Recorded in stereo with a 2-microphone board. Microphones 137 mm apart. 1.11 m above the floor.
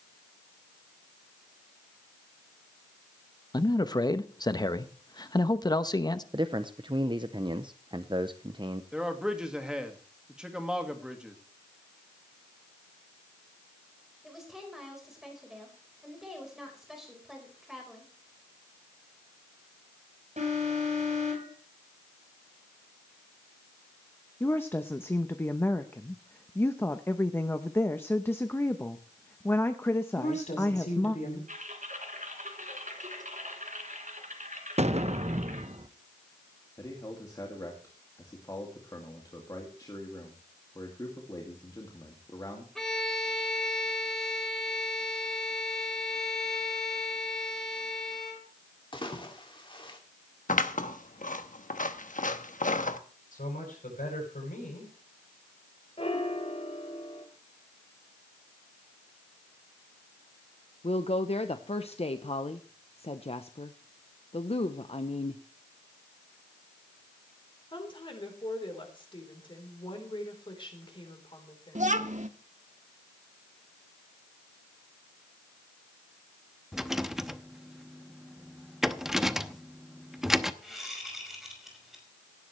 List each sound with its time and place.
3.5 s a man speaking: 30° left (ahead or behind), 0.9 m
6.3 s a man speaking: 35° right (ahead or behind), 0.7 m
8.9 s a man speaking: 5° right (ahead or behind), 1.9 m
14.2 s a woman speaking: 5° right (ahead or behind), 4.5 m
20.4 s an alarm: 60° right (ahead or behind), 9 m
24.4 s a woman speaking: 15° left (ahead or behind), 0.8 m
30.1 s a woman speaking: 60° left (ahead or behind), 8 m
31.5 s typing on a keyboard: 70° right (ahead or behind), 2.5 m
34.8 s an explosion: 55° right (ahead or behind), 0.9 m
36.8 s a man speaking: 25° left (ahead or behind), 2.5 m
42.8 s a violin: 5° left (ahead or behind), 2.5 m
48.9 s a splash: 35° left (ahead or behind), 2.5 m
50.5 s scissors: 70° left (ahead or behind), 1.0 m
53.3 s a man speaking: 75° left (ahead or behind), 8.5 m
56.0 s a piano: 45° left (ahead or behind), 2.5 m
60.8 s a woman speaking: 45° left (ahead or behind), 0.8 m
67.7 s a woman speaking: 35° left (ahead or behind), 4 m
71.8 s a child speaking: 60° right (ahead or behind), 1.2 m
76.7 s a rattle: 5° right (ahead or behind), 0.8 m
80.6 s a whoosh: centre (ahead or behind), 5 m